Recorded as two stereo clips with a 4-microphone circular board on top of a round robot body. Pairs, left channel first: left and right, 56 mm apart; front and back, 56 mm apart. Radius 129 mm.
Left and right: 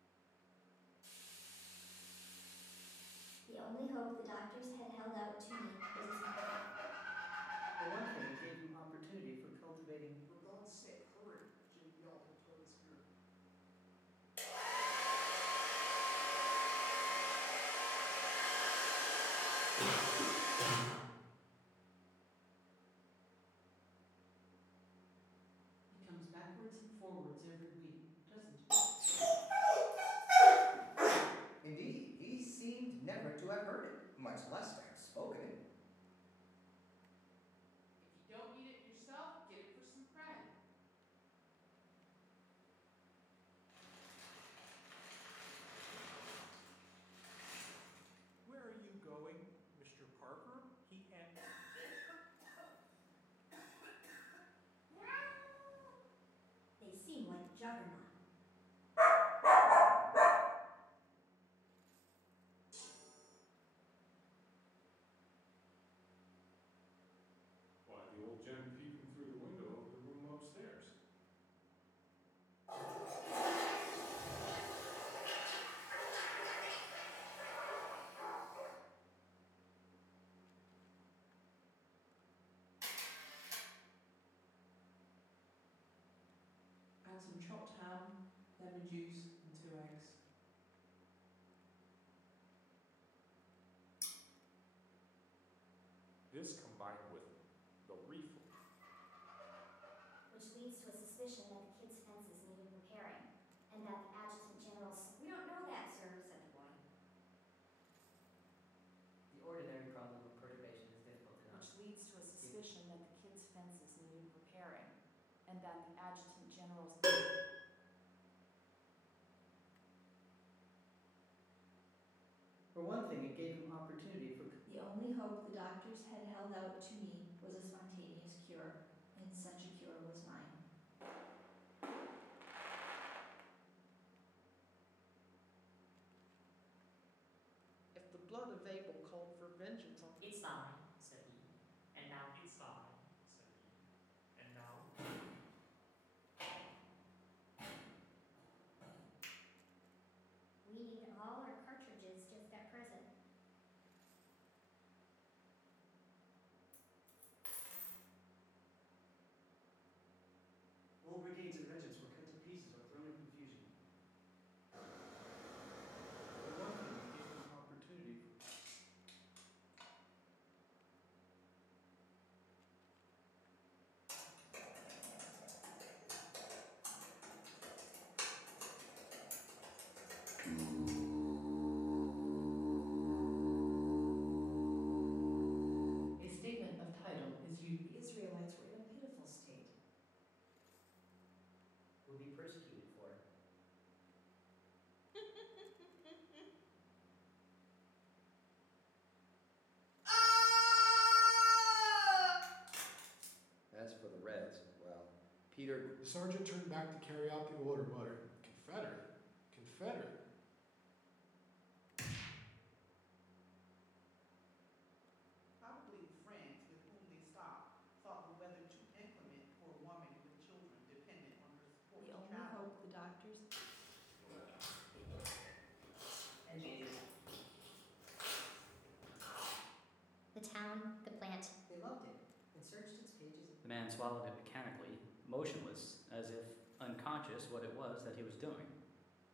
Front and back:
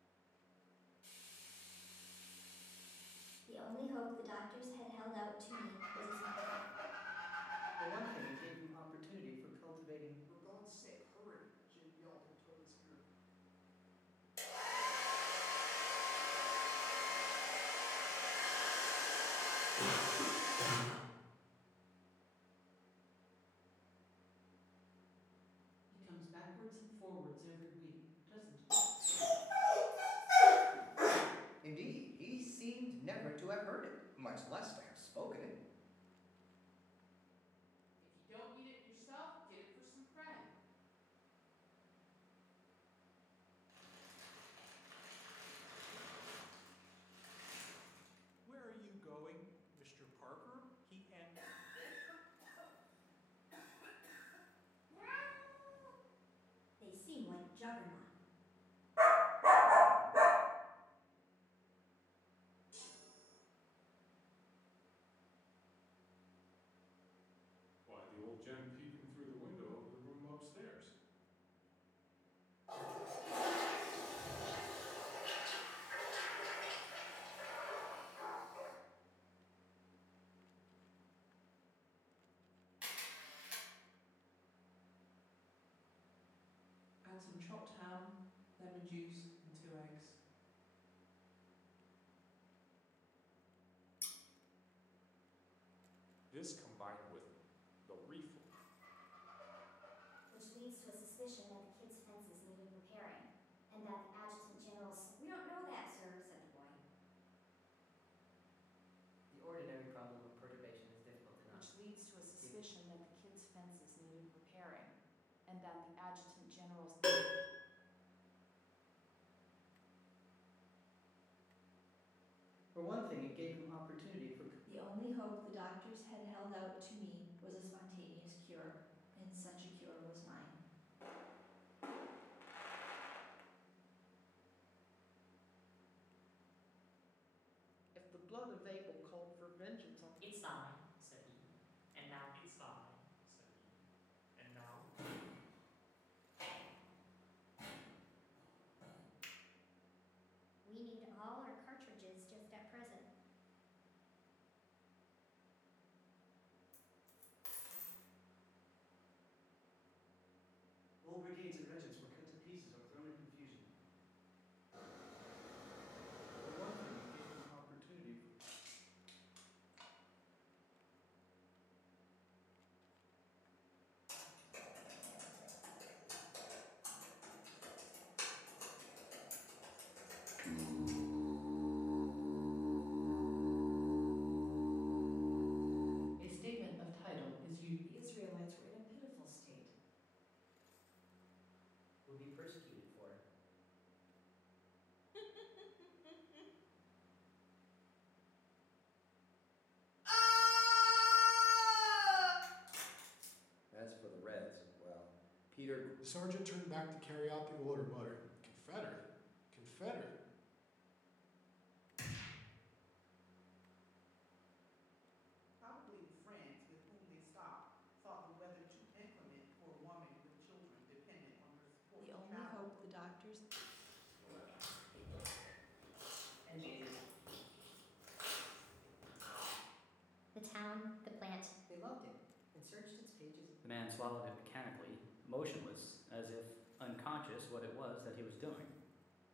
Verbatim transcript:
The only hope the doctors had held out to me was a smile. For one thing, it gave him opportunity for cultivating. For God's sake, hurry, Jim yelled at toilet spirit. He comes backwards and forwards every week, doesn't he? Indeed, he seemed never to have heard it, much less to have spoken it. If you don't eat it yourself, get it for some friend. Where are you going, Mister Parker? He and They seem like Juggernaut. The old Jen peeking through the window of the room upstairs. Add some chopped ham, lemon juice, and two eggs. This combined with the refill, which leads to a suspicion that the kids' fences needed repairing, and that the Adjutant General's... We don't know that, sir, said the boy. The ordinary problem of perturbation is difficult enough. Which leads to a suspicion that the kids' fences needed repairing, and that the Adjutant General's... For one thing, it gave him opportunity for... The only hope the doctors had held out to me was a spontaneous cure, and such a cure was mine. If the blood of Abel called for vengeance on... It's thine, said he, and now it's thine, said he, and now... We need all our cartridges just at present. All brigades and regiments were cut to pieces or thrown in confusion. For one thing, it gave them an opportunity for... A statement of title is used. The Israelites were in a pitiful state. Will be persecuted for it. As for the Reds, well, Peter... The sergeant turned back to carry out the order, muttered, Confederate, Confederate. Probably the friends with whom they stopped thought the weather too inclement for a woman with children dependent on her support. The only hope the doctors... And Jesus. The town, the plant. They loved it and searched its pages. The man swallowed it mechanically, motionless, as if unconscious what it was that he was doing.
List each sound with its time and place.
1.0 s frying: 70° right, 1.7 m
3.5 s a woman speaking: 80° left, 1.4 m
5.5 s a squeak: 20° right, 1.8 m
7.8 s a man speaking: 75° right, 1.2 m
10.3 s a woman speaking: 65° left, 1.6 m
14.4 s a hair dryer: 35° left, 0.6 m
19.8 s a cough: straight ahead, 1.4 m
25.9 s a woman speaking: 65° right, 1.5 m
28.7 s a dog barking: 20° right, 1.2 m
31.6 s a man speaking: 105° left, 0.9 m
38.0 s a woman speaking: 30° right, 1.1 m
43.7 s crumpling: 160° left, 1.3 m
48.5 s a man speaking: 95° right, 0.6 m
51.4 s a cough: 55° right, 1.6 m
54.9 s a cat meowing: 105° right, 1.0 m
56.8 s a woman speaking: 45° left, 1.6 m
59.0 s a dog barking: 140° left, 0.7 m
62.7 s a chime: 55° right, 1.4 m
67.9 s a man speaking: 95° right, 1.6 m
72.7 s a toilet flushing: 70° left, 1.5 m
82.8 s a camera shutter: 110° right, 1.3 m
87.0 s a woman speaking: 100° right, 1.4 m
94.0 s scissors: 55° left, 0.6 m
96.3 s a man speaking: 80° right, 0.7 m
98.5 s a squeak: 45° right, 1.6 m
100.3 s a woman speaking: 25° right, 1.8 m
105.2 s a woman speaking: 25° right, 1.9 m
109.3 s a man speaking: 130° left, 1.2 m
111.5 s a woman speaking: 125° right, 0.7 m
117.0 s a piano: 70° right, 1.0 m
122.8 s a man speaking: 110° right, 0.8 m
124.7 s a woman speaking: 125° right, 0.8 m
131.0 s a pop: 40° right, 0.6 m
137.9 s a woman speaking: 20° right, 0.7 m
140.2 s a man speaking: 70° right, 1.6 m
142.3 s a man speaking: 50° left, 1.4 m
144.9 s a drawer: 25° left, 0.9 m
149.2 s a finger snap: 70° left, 1.1 m
150.7 s a woman speaking: 80° left, 0.9 m
156.7 s a dropped coin: 30° left, 0.7 m
161.0 s a man speaking: 75° right, 1.8 m
164.7 s a squeak: 30° right, 2.0 m
166.4 s a man speaking: 40° left, 1.0 m
168.4 s crushing: 125° left, 1.3 m
174.1 s typing on a keyboard: 35° right, 1.9 m
180.4 s singing: 130° right, 0.7 m
186.2 s a woman speaking: 120° right, 1.3 m
187.8 s a woman speaking: 55° right, 1.9 m
192.1 s a man speaking: 50° left, 1.3 m
195.1 s laughter: 25° left, 0.7 m
200.1 s a scream: 55° right, 1.8 m
202.4 s a crack: 10° right, 1.2 m
203.7 s a man speaking: 25° right, 0.7 m
206.0 s a man speaking: 65° right, 0.7 m
212.0 s a gunshot: 5° right, 0.8 m
215.6 s a woman speaking: 160° right, 1.2 m
222.0 s a woman speaking: 115° left, 0.6 m
223.5 s chewing: 140° left, 1.1 m
230.3 s a woman speaking: 175° right, 0.7 m
231.7 s a man speaking: 130° left, 1.1 m
233.6 s a man speaking: 30° left, 0.6 m